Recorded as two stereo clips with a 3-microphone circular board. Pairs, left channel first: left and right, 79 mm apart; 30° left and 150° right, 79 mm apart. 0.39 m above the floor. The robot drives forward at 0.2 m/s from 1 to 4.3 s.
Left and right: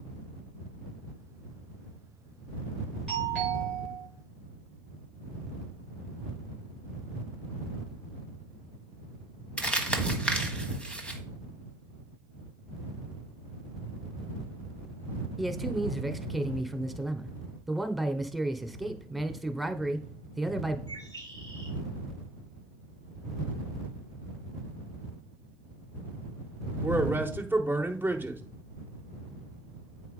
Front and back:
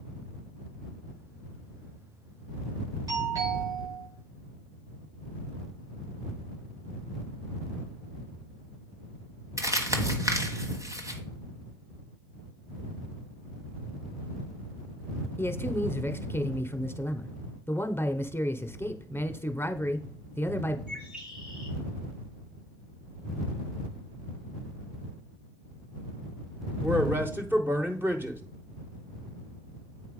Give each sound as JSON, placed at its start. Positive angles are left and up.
{"t": 3.1, "sound": "a doorbell", "azimuth_deg": 165, "distance_m": 6.5}
{"t": 9.6, "sound": "crumpling", "azimuth_deg": 165, "distance_m": 1.3}
{"t": 15.4, "sound": "a man speaking", "azimuth_deg": 0, "distance_m": 0.9}
{"t": 20.9, "sound": "a bird", "azimuth_deg": 130, "distance_m": 4.0}
{"t": 26.8, "sound": "a man speaking", "azimuth_deg": -120, "distance_m": 1.0}